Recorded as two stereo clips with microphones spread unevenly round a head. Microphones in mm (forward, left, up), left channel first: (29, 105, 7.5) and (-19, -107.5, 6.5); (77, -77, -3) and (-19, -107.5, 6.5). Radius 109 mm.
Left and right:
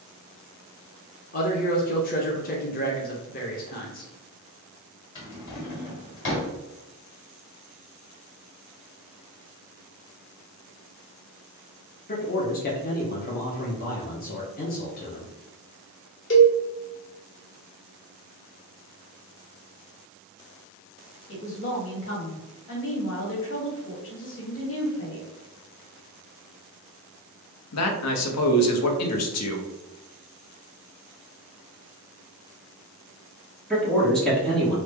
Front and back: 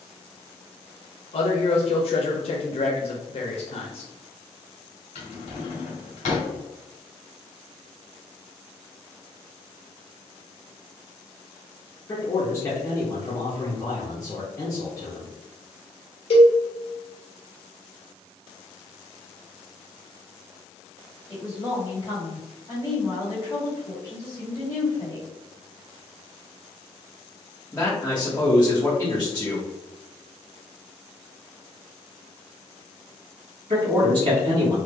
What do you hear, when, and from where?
1.3 s a man speaking: 25° left, 0.6 m
5.2 s a drawer: 40° left, 1.5 m
12.1 s a man speaking: 60° left, 0.6 m
16.3 s a cowbell: 50° left, 0.8 m
21.3 s a woman speaking: 115° left, 1.2 m
27.7 s a man speaking: 95° left, 0.7 m
33.7 s a man speaking: 165° left, 1.0 m